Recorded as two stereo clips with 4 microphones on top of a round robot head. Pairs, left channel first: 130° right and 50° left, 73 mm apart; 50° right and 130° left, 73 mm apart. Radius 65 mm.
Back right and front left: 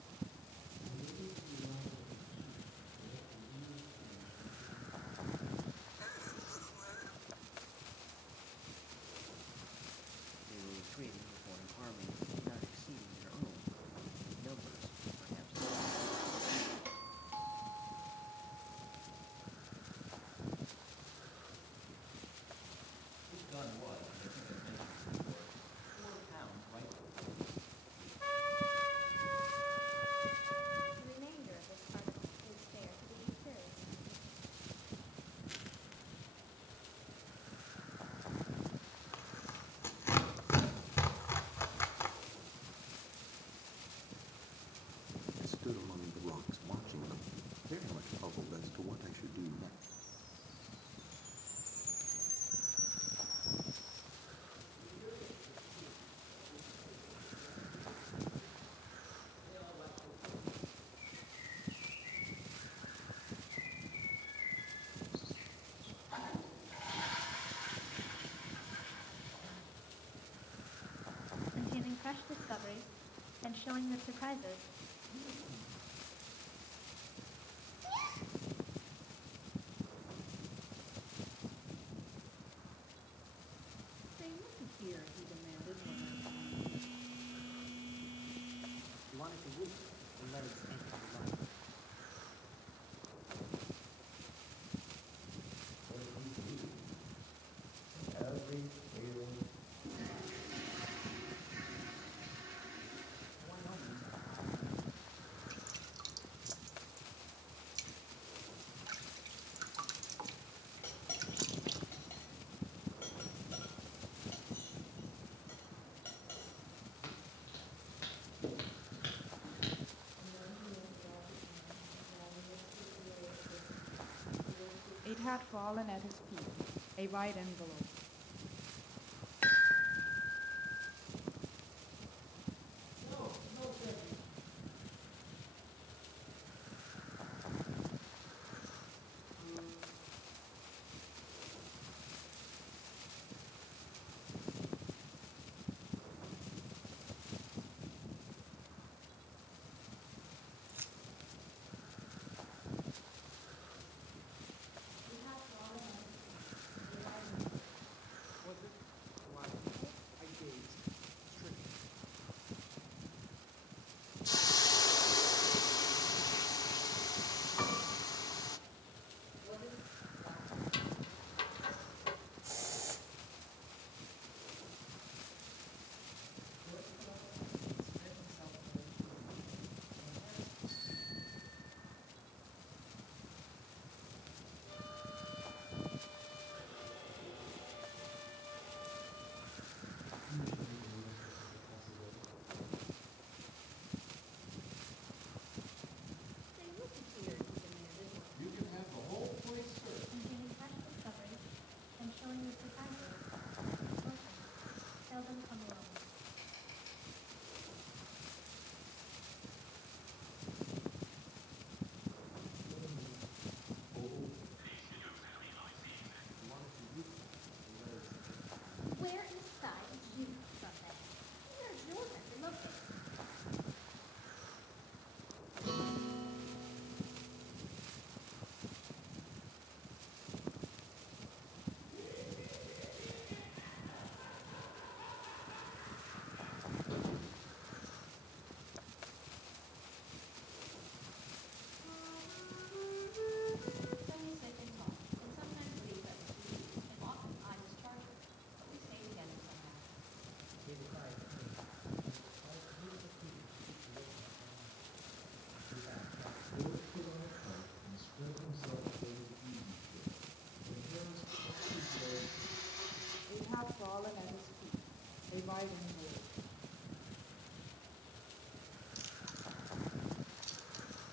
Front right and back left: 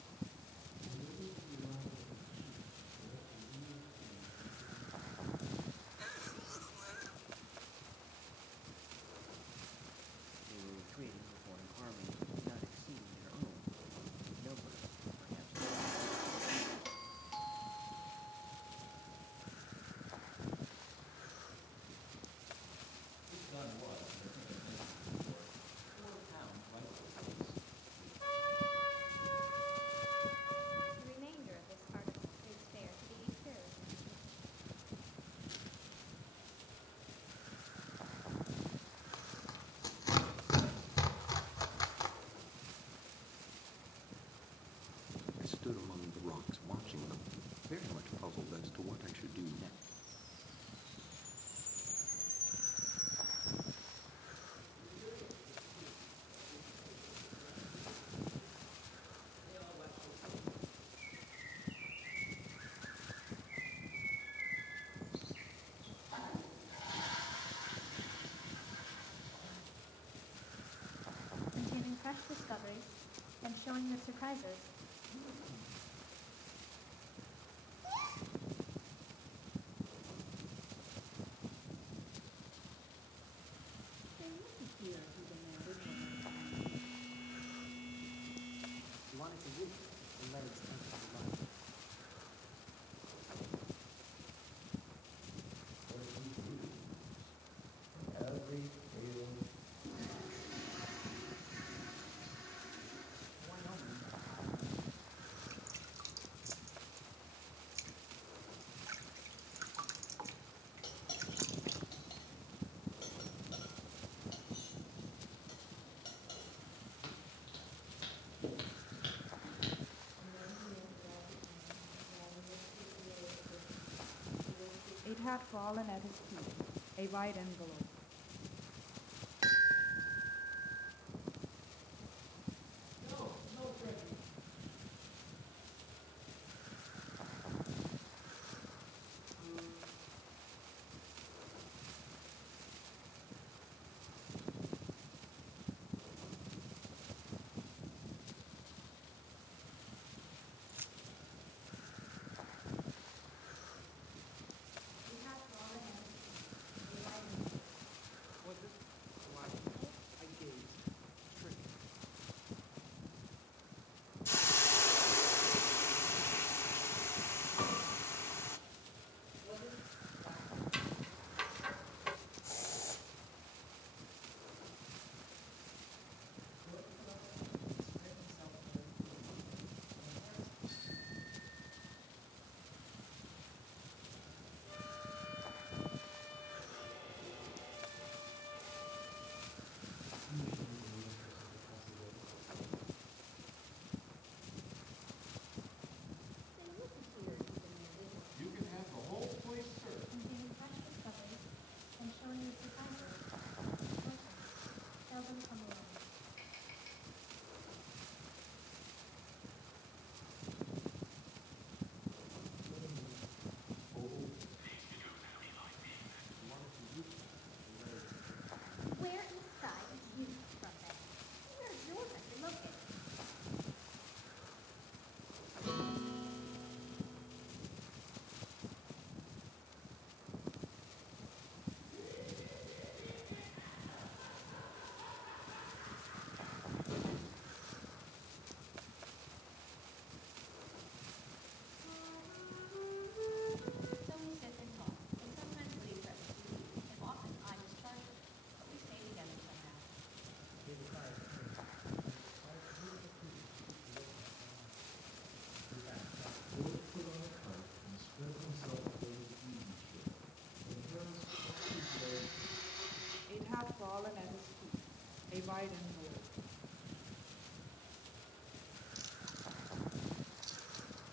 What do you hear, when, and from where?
0.8 s a woman speaking: 120° right, 9 m
6.0 s a cough: 135° right, 1.2 m
10.5 s a man speaking: 155° left, 0.8 m
15.6 s a baby crying: 105° right, 5 m
16.9 s a doorbell: 50° left, 1.2 m
23.3 s a man speaking: 60° right, 4 m
28.2 s a trumpet: 60° right, 1.8 m
31.0 s a woman speaking: 115° right, 1.5 m
35.5 s crushing: 35° right, 1.2 m
39.1 s tearing paper: 75° right, 1.2 m
45.4 s a man speaking: 55° left, 0.9 m
49.8 s a chime: 90° right, 8 m
54.8 s a man speaking: 85° right, 9.5 m
61.0 s a bird: 150° right, 1.9 m
66.1 s a toilet flushing: 55° right, 4.5 m
71.6 s a woman speaking: 70° right, 1.2 m
75.1 s breathing: 35° right, 4 m
77.8 s a gasp: 85° left, 0.9 m
84.2 s a woman speaking: 140° left, 1.1 m
85.8 s a phone buzzing: 35° left, 2.5 m
89.1 s a man speaking: 75° right, 1.5 m
95.9 s a man speaking: 75° right, 3.5 m
99.8 s a toilet flushing: 10° left, 4 m
103.4 s a man speaking: 100° right, 3.5 m
105.5 s dripping: 80° left, 0.8 m
110.8 s cutlery clinking: 70° right, 2.5 m
117.0 s footsteps: 70° right, 3 m
120.2 s a woman speaking: 85° right, 8.5 m
125.0 s a woman speaking: 55° right, 0.6 m
129.4 s a chime: 165° left, 0.9 m
133.0 s a man speaking: 105° right, 9.5 m
139.4 s a piano: 75° right, 6.5 m
150.7 s keys jangling: 90° left, 0.6 m
155.0 s a woman speaking: 100° right, 7 m
158.4 s a man speaking: 115° right, 1.5 m
160.2 s a woman speaking: 10° left, 1.4 m
164.2 s a hiss: 100° right, 0.8 m
167.6 s a piano: 55° right, 3.5 m
169.4 s a man speaking: 90° right, 10 m
170.7 s scissors: 150° right, 0.5 m
172.4 s a hiss: straight ahead, 1.7 m
176.7 s a man speaking: 70° right, 5 m
180.7 s a bicycle bell: 90° right, 9.5 m
184.6 s a violin: 110° right, 6.5 m
190.3 s a man speaking: 115° right, 7.5 m
196.6 s a woman speaking: 105° left, 2.0 m
198.3 s a man speaking: 120° right, 5 m
200.1 s a woman speaking: 15° right, 3.5 m
206.4 s tapping: 95° right, 6.5 m
212.7 s a man speaking: 115° right, 4 m
214.6 s whispering: 15° left, 5.5 m
216.4 s a man speaking: 5° left, 4.5 m
218.9 s a woman speaking: 95° right, 1.8 m
225.6 s a guitar: 55° left, 2.5 m
231.8 s laughter: 80° right, 6.5 m
236.9 s a thud: 95° right, 6.5 m
241.8 s a flute: 85° right, 1.1 m
244.1 s a woman speaking: 50° left, 3.5 m
250.6 s a man speaking: 35° left, 3 m
256.5 s a man speaking: 120° right, 8.5 m
261.3 s a blender: 80° right, 8 m
263.3 s a woman speaking: 145° right, 1.4 m
268.9 s chewing: 100° left, 1.5 m